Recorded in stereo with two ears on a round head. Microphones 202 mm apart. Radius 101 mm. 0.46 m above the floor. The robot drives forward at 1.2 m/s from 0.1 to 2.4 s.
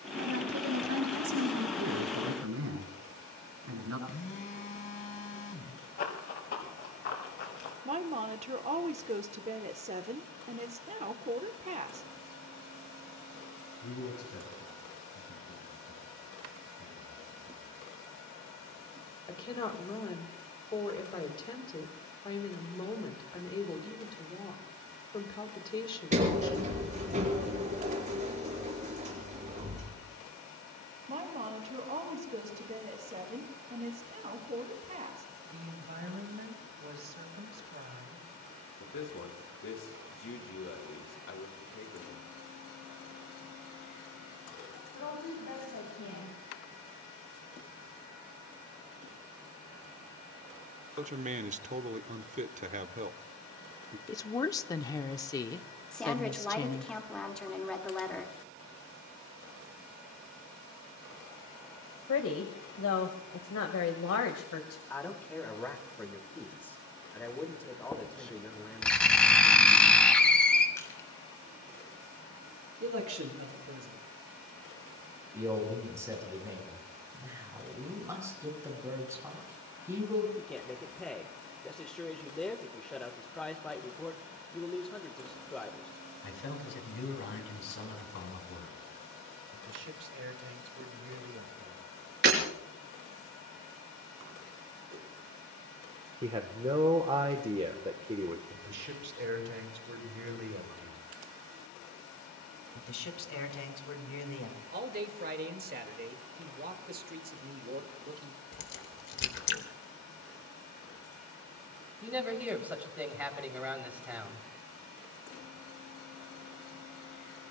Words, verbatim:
My monitor always goes to bed at seven, and it's now quarter past. You will expect it. I cannot run, or if I attempted, I am in a moment unable even to walk, from palpitation and tremors. My monitor always goes to bed at seven, and it's now quarter past. The environment was circumscribed. But this one, this juju at least, I will take with me. I'll do the best I can. Such a man is totally unfit to have help. It's worse than heresy. Sandridge lighted the camp lantern and read the letter. Pretty, though it's not very large for t- I don't care a rap for your peace, but I wouldn't take all the tender young lambs. Election of the president. The old woman said to the mayor, "Now we must get the bird's heart. He will..." You can't make it pay. Just as sure as you live, if you shut out this prize fight report, you will lose hundreds of subscribers. I felt as if new arrived in some other form of world. But the ship's air tanks were nearly empty. He had no idea that Kitty would... The ship's air tanks were nearly empty. But the ship's air tanks were nearly empty. All day Friday and Saturday, he walked the streets of New York looking... You never hear of such a thing happening around this town.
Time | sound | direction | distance
0.1 | a woman speaking | 75° right (ahead or behind) | 6.5 m
1.8 | a man speaking | 80° right | 8.5 m
4.1 | a phone buzzing | 35° left (ahead or behind) | 1.4 m
6.0 | running footsteps | 40° left (ahead or behind) | 4 m
7.8 | a woman speaking | 30° right (ahead or behind) | 1.0 m
13.8 | a man speaking | 80° left | 6 m
19.3 | a woman speaking | 20° left (ahead or behind) | 2.5 m
26.1 | a sliding door | 35° right (ahead or behind) | 4.5 m
31.1 | a woman speaking | 35° right (ahead or behind) | 4 m
35.5 | a woman speaking | 45° right (ahead or behind) | 3 m
38.8 | a man speaking | 60° left (ahead or behind) | 3.5 m
44.9 | a woman speaking | 80° left | 7.5 m
51.0 | a man speaking | 35° right (ahead or behind) | 0.8 m
54.1 | a woman speaking | 15° left (ahead or behind) | 0.7 m
55.9 | a woman speaking | 5° left (ahead or behind) | 1.4 m
62.1 | a woman speaking | 65° left (ahead or behind) | 1.7 m
64.9 | a man speaking | 10° left (ahead or behind) | 3 m
67.9 | writing | 5° left (ahead or behind) | 2.5 m
70.8 | crushing | 15° left (ahead or behind) | 6 m
72.8 | a man speaking | 65° right (ahead or behind) | 2.5 m
75.3 | a man speaking | 15° right (ahead or behind) | 6.5 m
80.4 | a man speaking | 5° left (ahead or behind) | 1.3 m
86.2 | a man speaking | 55° left (ahead or behind) | 4 m
89.5 | a man speaking | 55° right (ahead or behind) | 2.5 m
92.2 | breaking glass | 50° right (ahead or behind) | 5.5 m
94.9 | a whoosh | 55° right (ahead or behind) | 5 m
96.2 | a man speaking | 25° right (ahead or behind) | 1.1 m
98.5 | a man speaking | 50° right (ahead or behind) | 5 m
102.8 | a man speaking | 60° left (ahead or behind) | 3 m
104.7 | a man speaking | 45° right (ahead or behind) | 1.8 m
108.5 | a crack | 50° left (ahead or behind) | 1.6 m
112.0 | a man speaking | 10° right (ahead or behind) | 2.5 m